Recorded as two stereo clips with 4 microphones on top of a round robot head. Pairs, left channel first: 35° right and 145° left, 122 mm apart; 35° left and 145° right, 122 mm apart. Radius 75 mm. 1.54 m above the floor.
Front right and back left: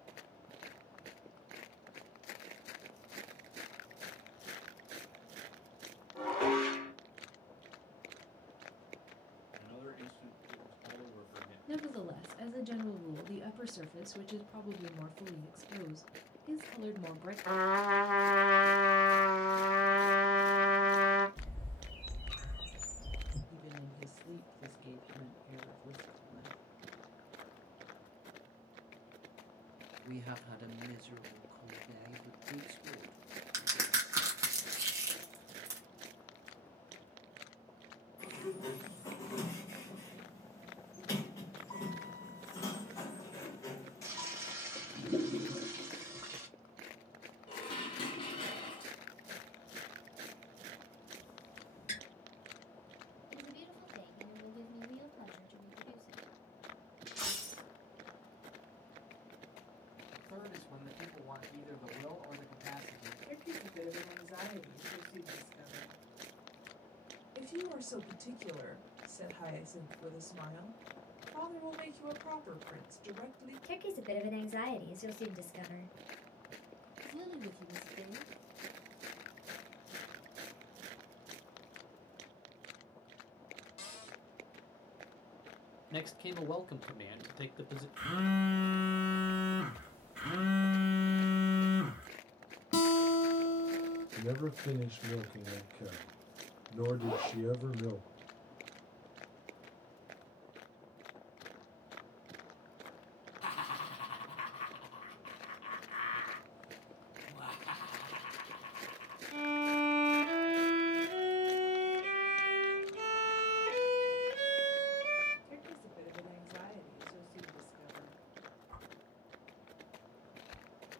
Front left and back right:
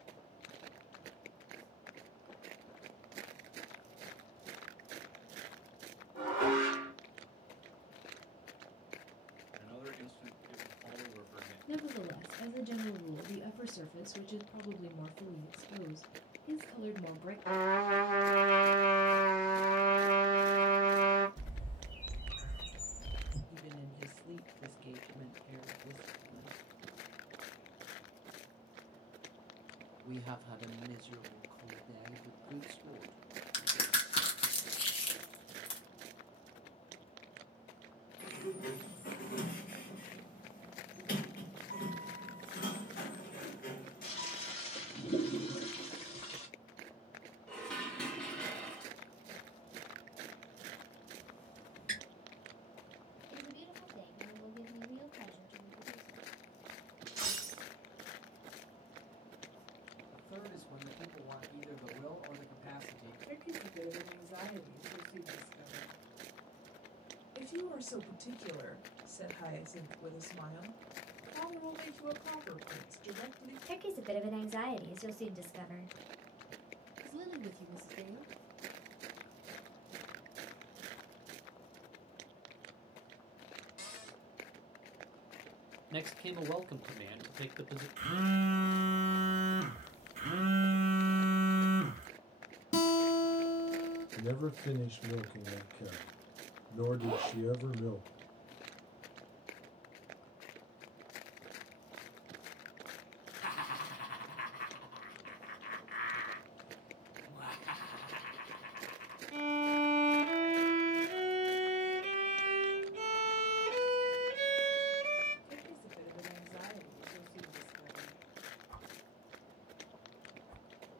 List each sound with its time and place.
6.2 s dishes clattering: 50° left, 1.7 m
9.6 s a man speaking: 55° right, 0.9 m
11.7 s a woman speaking: 55° left, 0.7 m
17.4 s a trumpet: 55° left, 2 m
21.4 s a bird: 55° left, 1.2 m
23.5 s a woman speaking: 150° right, 1.0 m
30.0 s a man speaking: 155° left, 0.5 m
33.5 s a crack: 80° left, 0.8 m
38.2 s a sliding door: 30° left, 0.6 m
44.0 s a toilet flushing: 75° left, 0.8 m
47.5 s dishes clattering: 45° right, 0.5 m
51.2 s a squeak: 40° right, 1.8 m
53.3 s a woman speaking: 35° right, 1.5 m
57.1 s a dropped coin: 125° right, 0.8 m
60.1 s a man speaking: 50° left, 1.8 m
63.2 s a woman speaking: 40° left, 1.6 m
67.3 s a woman speaking: 75° left, 1.4 m
73.7 s a woman speaking: 55° right, 0.9 m
77.0 s a woman speaking: 165° right, 0.5 m
83.8 s a cupboard door: 10° left, 0.7 m
85.9 s a man speaking: 90° right, 0.5 m
88.0 s a phone buzzing: 135° right, 0.7 m
92.7 s a guitar: straight ahead, 0.7 m
94.2 s a man speaking: 70° left, 0.7 m
97.0 s a zipper: 95° right, 0.5 m
103.4 s laughter: 15° left, 1.0 m
109.3 s a violin: straight behind, 0.6 m
115.5 s a woman speaking: 35° left, 1.3 m
118.7 s a whoosh: 90° left, 1.6 m